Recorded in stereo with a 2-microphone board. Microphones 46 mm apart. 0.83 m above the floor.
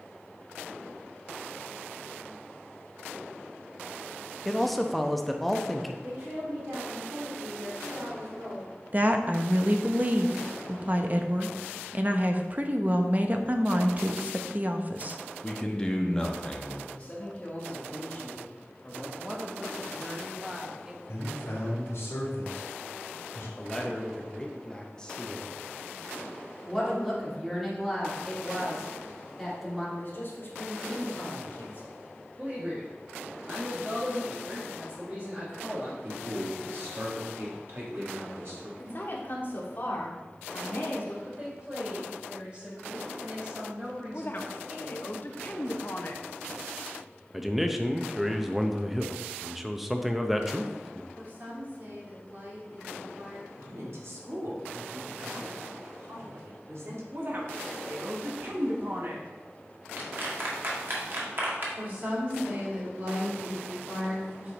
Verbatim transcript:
It also follows that all thinking. That I really believe, replied Edward, and I have pretty well made up my mind to accept the office. We can do nothing. And he found the servant. A letter with a great black seal. What a look of yearning love it was that the mother was just extremely confident. Believe me, I will go with her. That's the reason I've called on people to start looking tightly around this group. Since I have come so far, I may as well put they played very simply, and they saw no reason without any will depend upon it. Imagination carries one to the hill and shows something of that truth. For some say that light is required into school. Without they will depend upon it. For some say that light is required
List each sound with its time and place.
4.5 s a man speaking: 5° left (ahead or behind), 0.7 m
6.0 s a woman speaking: 60° right (ahead or behind), 2 m
8.9 s a woman speaking: 35° right (ahead or behind), 0.7 m
15.4 s a man speaking: 15° left (ahead or behind), 0.9 m
16.9 s a man speaking: 25° left (ahead or behind), 1.4 m
19.2 s a woman speaking: 15° right (ahead or behind), 1.1 m
21.1 s a man speaking: 65° left (ahead or behind), 2.5 m
23.6 s a man speaking: 15° left (ahead or behind), 0.9 m
26.6 s a woman speaking: 5° right (ahead or behind), 2 m
30.0 s a man speaking: 50° left (ahead or behind), 2.5 m
32.4 s a man speaking: 25° right (ahead or behind), 1.5 m
36.0 s a man speaking: 50° right (ahead or behind), 1.4 m
38.8 s a woman speaking: 50° left (ahead or behind), 1.7 m
41.2 s a woman speaking: 35° right (ahead or behind), 3.5 m
44.1 s a woman speaking: 45° left (ahead or behind), 0.8 m
47.3 s a man speaking: 5° right (ahead or behind), 0.6 m
51.1 s a woman speaking: 45° right (ahead or behind), 2 m
53.6 s a woman speaking: 75° right (ahead or behind), 2 m
57.1 s a woman speaking: 50° right (ahead or behind), 1.1 m
60.0 s a clap: 50° right (ahead or behind), 1.8 m
61.8 s a woman speaking: 45° right (ahead or behind), 3.5 m